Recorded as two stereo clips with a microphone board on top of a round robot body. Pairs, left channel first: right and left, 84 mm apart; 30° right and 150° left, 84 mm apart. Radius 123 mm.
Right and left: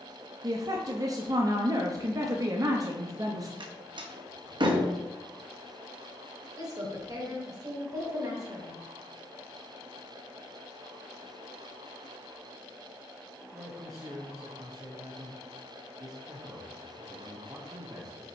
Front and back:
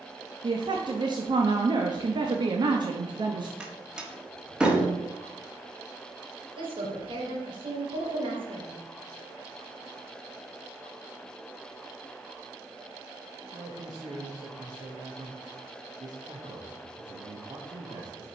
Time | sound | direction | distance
0.4 | a woman speaking | 130° left | 0.9 m
3.6 | a door slam | 70° left | 1.5 m
6.6 | a woman speaking | 140° left | 3 m
13.5 | a man speaking | 135° left | 1.3 m